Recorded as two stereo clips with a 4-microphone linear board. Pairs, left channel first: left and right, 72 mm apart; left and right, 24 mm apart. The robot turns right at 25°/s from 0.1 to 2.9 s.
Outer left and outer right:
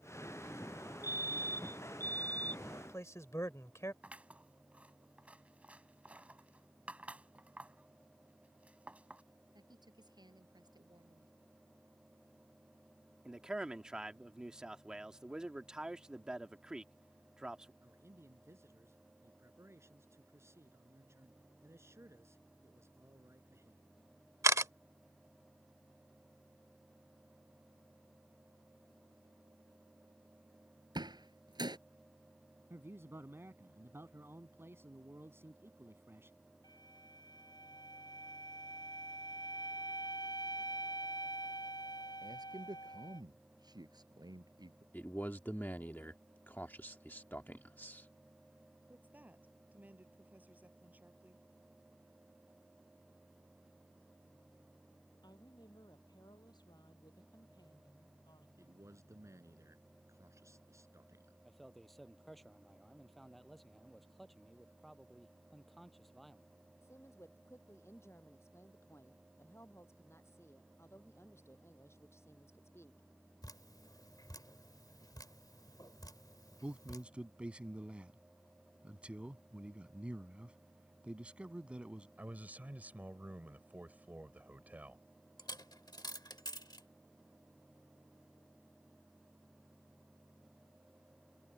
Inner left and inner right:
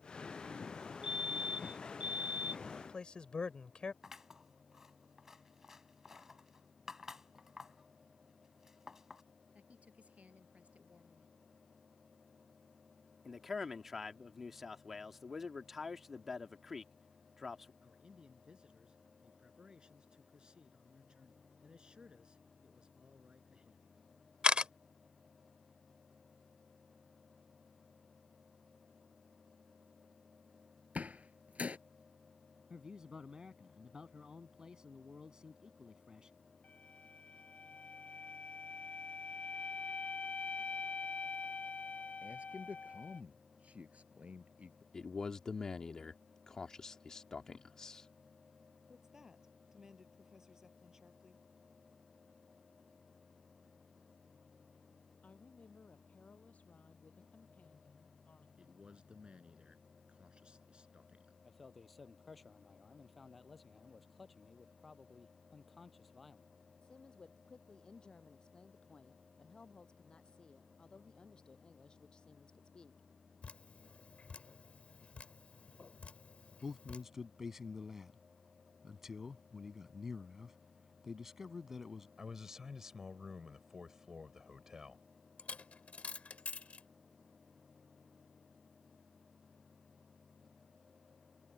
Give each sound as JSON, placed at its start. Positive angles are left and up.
{"t": 1.0, "sound": "a fire alarm", "azimuth_deg": -145}
{"t": 2.6, "sound": "a man speaking", "side_deg": 50}
{"t": 4.0, "sound": "scissors", "side_deg": -20}
{"t": 9.5, "sound": "a woman speaking", "side_deg": -80}
{"t": 13.2, "sound": "a man speaking", "side_deg": -10}
{"t": 17.8, "sound": "a man speaking", "side_deg": -40}
{"t": 24.4, "sound": "a camera shutter", "side_deg": -45}
{"t": 30.9, "sound": "a door slam", "side_deg": -85}
{"t": 32.7, "sound": "a man speaking", "side_deg": -35}
{"t": 36.6, "sound": "a flute", "side_deg": 80}
{"t": 42.2, "sound": "a man speaking", "side_deg": -75}
{"t": 44.9, "sound": "a man speaking", "side_deg": 30}
{"t": 48.9, "sound": "a woman speaking", "side_deg": -25}
{"t": 55.2, "sound": "a woman speaking", "side_deg": 85}
{"t": 58.6, "sound": "a man speaking", "side_deg": -45}
{"t": 61.4, "sound": "a man speaking", "side_deg": 0}
{"t": 66.8, "sound": "a woman speaking", "side_deg": 40}
{"t": 73.4, "sound": "dripping", "side_deg": 65}
{"t": 76.6, "sound": "a man speaking", "side_deg": -15}
{"t": 82.2, "sound": "a man speaking", "side_deg": -25}
{"t": 85.4, "sound": "a dropped coin", "side_deg": 80}